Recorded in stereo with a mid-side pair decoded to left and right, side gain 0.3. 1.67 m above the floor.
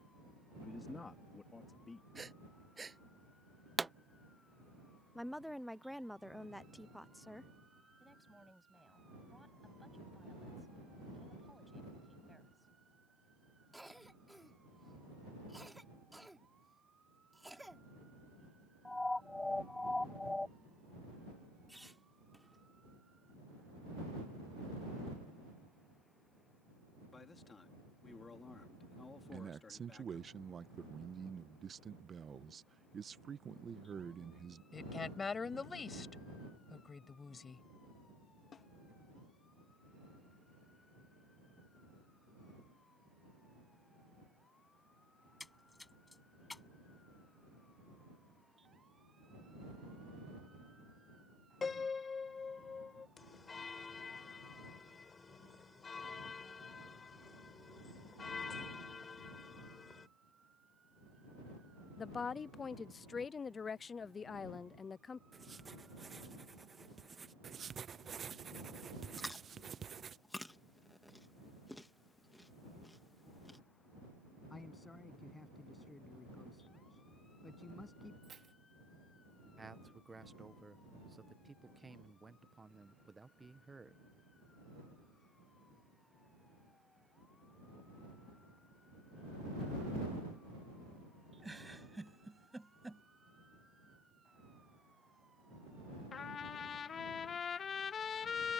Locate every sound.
0.6 s a man speaking: 40° left
2.1 s breathing: 35° right
3.8 s a pop: 25° right
5.2 s a woman speaking: 10° left
8.0 s a woman speaking: straight ahead
13.7 s a cough: 5° right
18.9 s a siren: 25° left
21.7 s a squeak: 5° right
27.1 s a man speaking: 50° left
29.3 s a man speaking: 65° right
34.7 s a woman speaking: 50° left
38.5 s a snare drum: 65° left
45.4 s a splash: 30° left
51.6 s a piano: 60° left
53.2 s a bell: 55° left
62.0 s a woman speaking: 55° left
65.3 s writing: 45° right
67.4 s writing: 65° right
69.2 s chewing: 15° left
74.5 s a man speaking: 30° left
78.2 s keys jangling: 65° right
79.6 s a man speaking: 30° right
91.4 s a giggle: 15° right
96.1 s a trumpet: 70° left